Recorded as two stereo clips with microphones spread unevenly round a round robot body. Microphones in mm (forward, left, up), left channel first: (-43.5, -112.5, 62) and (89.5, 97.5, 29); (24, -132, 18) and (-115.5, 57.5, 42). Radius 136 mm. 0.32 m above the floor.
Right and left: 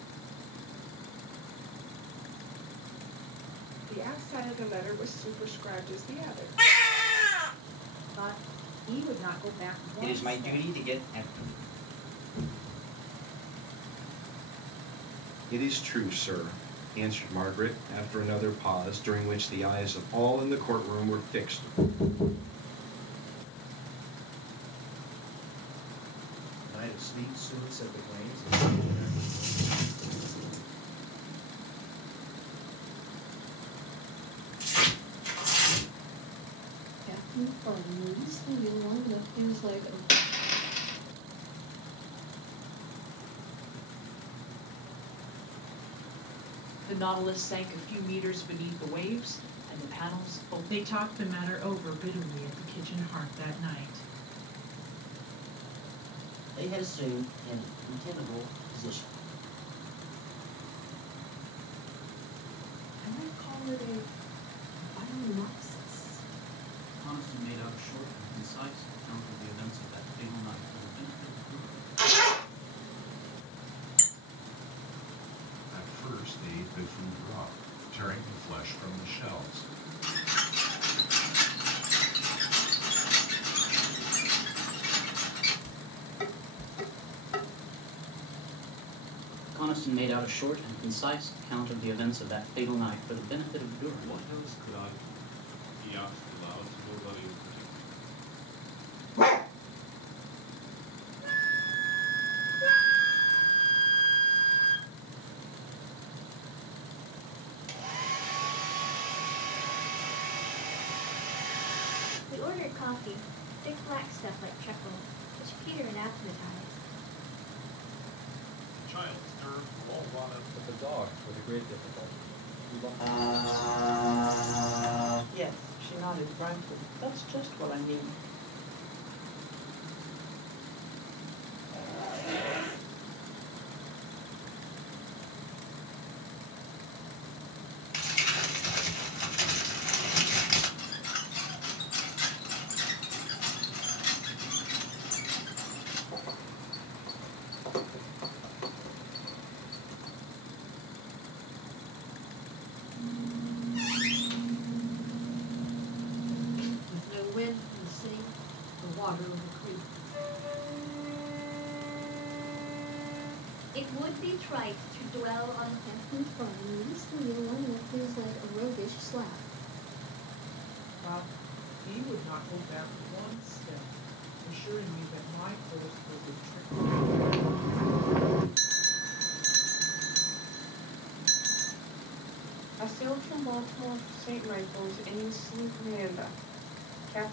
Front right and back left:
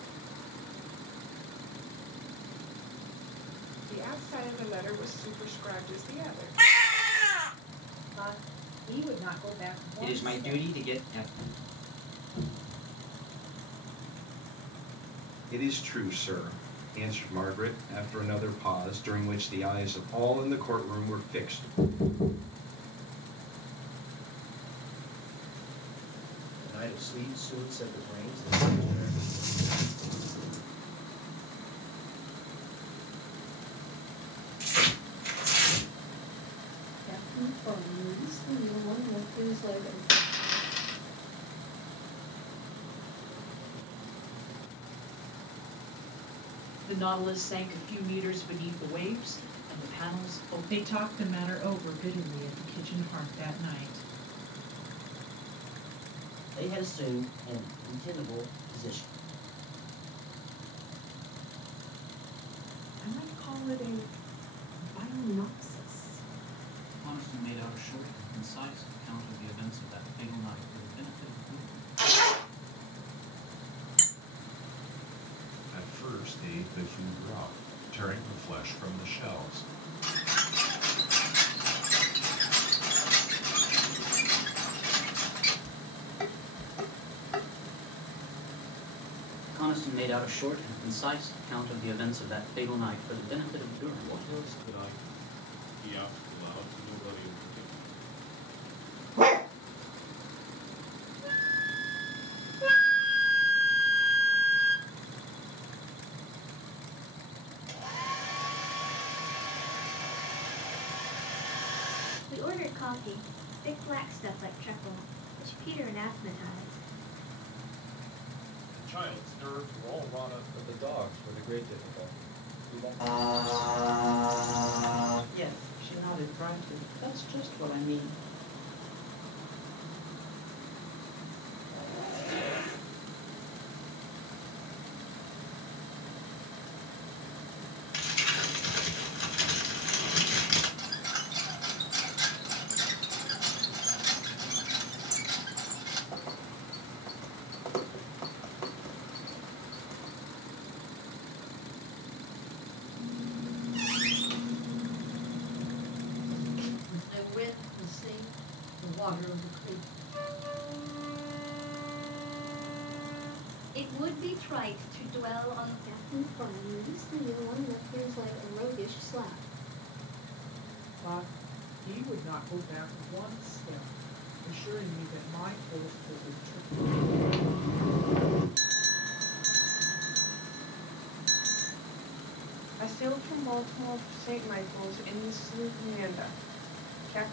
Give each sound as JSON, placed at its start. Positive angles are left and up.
{"t": 3.9, "sound": "a woman speaking", "azimuth_deg": 80, "distance_m": 1.1}
{"t": 6.6, "sound": "a baby crying", "azimuth_deg": -155, "distance_m": 1.1}
{"t": 8.2, "sound": "a woman speaking", "azimuth_deg": 55, "distance_m": 0.9}
{"t": 10.0, "sound": "a man speaking", "azimuth_deg": -65, "distance_m": 1.4}
{"t": 11.4, "sound": "a thud", "azimuth_deg": -120, "distance_m": 1.1}
{"t": 15.5, "sound": "a man speaking", "azimuth_deg": 55, "distance_m": 0.9}
{"t": 21.8, "sound": "knocking", "azimuth_deg": -55, "distance_m": 0.6}
{"t": 26.6, "sound": "a man speaking", "azimuth_deg": -140, "distance_m": 1.7}
{"t": 28.5, "sound": "an explosion", "azimuth_deg": -85, "distance_m": 1.4}
{"t": 34.6, "sound": "tearing paper", "azimuth_deg": 165, "distance_m": 1.6}
{"t": 37.1, "sound": "a woman speaking", "azimuth_deg": 15, "distance_m": 1.0}
{"t": 40.1, "sound": "a dropped coin", "azimuth_deg": -60, "distance_m": 0.6}
{"t": 46.9, "sound": "a woman speaking", "azimuth_deg": -85, "distance_m": 1.5}
{"t": 50.7, "sound": "a woman speaking", "azimuth_deg": 110, "distance_m": 1.6}
{"t": 56.5, "sound": "a man speaking", "azimuth_deg": 0, "distance_m": 1.4}
{"t": 63.0, "sound": "a woman speaking", "azimuth_deg": -110, "distance_m": 1.1}
{"t": 67.0, "sound": "a man speaking", "azimuth_deg": -140, "distance_m": 2.0}
{"t": 72.0, "sound": "a zipper", "azimuth_deg": 85, "distance_m": 0.7}
{"t": 74.0, "sound": "hammering", "azimuth_deg": -140, "distance_m": 1.5}
{"t": 75.7, "sound": "a man speaking", "azimuth_deg": -140, "distance_m": 1.9}
{"t": 80.0, "sound": "a squeak", "azimuth_deg": -130, "distance_m": 1.1}
{"t": 85.7, "sound": "dishes clattering", "azimuth_deg": -135, "distance_m": 1.6}
{"t": 89.5, "sound": "a man speaking", "azimuth_deg": 65, "distance_m": 1.2}
{"t": 94.1, "sound": "a man speaking", "azimuth_deg": -60, "distance_m": 1.5}
{"t": 99.2, "sound": "a dog barking", "azimuth_deg": -175, "distance_m": 0.5}
{"t": 101.2, "sound": "a flute", "azimuth_deg": 60, "distance_m": 0.7}
{"t": 102.6, "sound": "a flute", "azimuth_deg": -130, "distance_m": 1.3}
{"t": 107.7, "sound": "a hair dryer", "azimuth_deg": 45, "distance_m": 0.8}
{"t": 112.3, "sound": "a woman speaking", "azimuth_deg": -70, "distance_m": 1.8}
{"t": 118.7, "sound": "a man speaking", "azimuth_deg": -140, "distance_m": 1.7}
{"t": 120.5, "sound": "a man speaking", "azimuth_deg": 155, "distance_m": 1.6}
{"t": 123.0, "sound": "a bird", "azimuth_deg": -80, "distance_m": 0.5}
{"t": 125.3, "sound": "a woman speaking", "azimuth_deg": -65, "distance_m": 1.2}
{"t": 131.7, "sound": "a zipper", "azimuth_deg": -65, "distance_m": 1.4}
{"t": 137.9, "sound": "crumpling", "azimuth_deg": -65, "distance_m": 1.5}
{"t": 140.8, "sound": "a squeak", "azimuth_deg": -155, "distance_m": 0.7}
{"t": 146.1, "sound": "keys jangling", "azimuth_deg": -155, "distance_m": 1.3}
{"t": 152.9, "sound": "a squeak", "azimuth_deg": -175, "distance_m": 0.9}
{"t": 156.9, "sound": "a man speaking", "azimuth_deg": -55, "distance_m": 1.4}
{"t": 160.1, "sound": "a flute", "azimuth_deg": -135, "distance_m": 2.0}
{"t": 163.7, "sound": "a woman speaking", "azimuth_deg": 135, "distance_m": 1.6}
{"t": 165.8, "sound": "a woman speaking", "azimuth_deg": 40, "distance_m": 1.2}
{"t": 171.0, "sound": "a woman speaking", "azimuth_deg": -175, "distance_m": 1.5}
{"t": 176.7, "sound": "snoring", "azimuth_deg": -10, "distance_m": 0.6}
{"t": 178.6, "sound": "a bell", "azimuth_deg": 80, "distance_m": 0.5}
{"t": 182.8, "sound": "a woman speaking", "azimuth_deg": -80, "distance_m": 1.7}